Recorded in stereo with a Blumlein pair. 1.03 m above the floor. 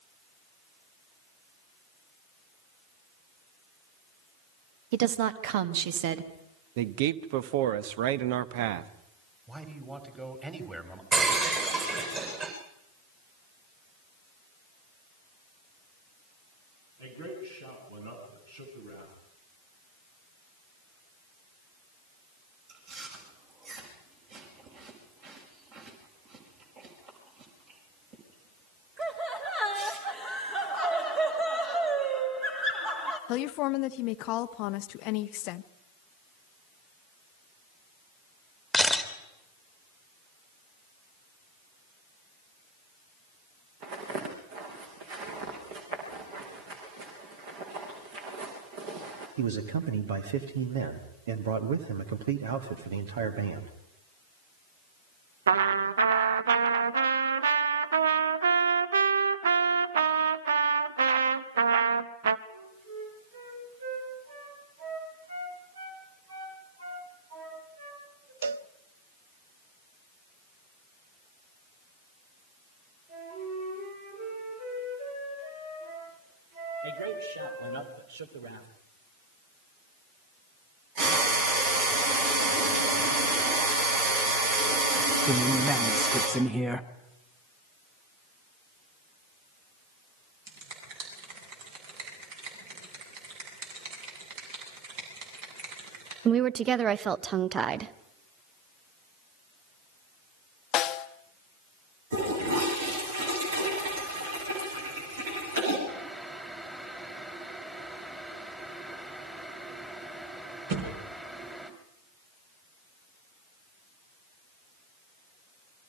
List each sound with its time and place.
4.9 s a woman speaking: 50° right, 1.5 m
6.8 s a man speaking: 50° right, 0.9 m
9.5 s a man speaking: 10° right, 3.5 m
11.1 s breaking glass: 30° right, 7.5 m
17.0 s a man speaking: 65° right, 9.5 m
22.7 s chewing: 40° right, 6 m
29.0 s laughter: 25° right, 1.8 m
33.3 s a woman speaking: 40° left, 0.7 m
38.7 s a camera shutter: 5° left, 2 m
43.8 s footsteps: 50° right, 6 m
49.4 s a man speaking: 60° right, 1.6 m
55.5 s a trumpet: 70° right, 0.8 m
62.5 s a flute: 65° right, 7 m
68.4 s a cowbell: 70° right, 0.7 m
73.1 s a flute: 55° right, 9 m
76.8 s a man speaking: 65° right, 2.5 m
81.0 s a drill: 55° right, 9.5 m
85.3 s a man speaking: 5° right, 0.9 m
90.5 s a finger snap: 50° right, 8 m
96.2 s a woman speaking: 25° right, 0.6 m
100.7 s a snare drum: 30° left, 1.0 m
102.1 s a toilet flushing: 70° right, 7.5 m
105.9 s boiling: 10° right, 3.5 m
110.7 s a thud: 55° right, 4.5 m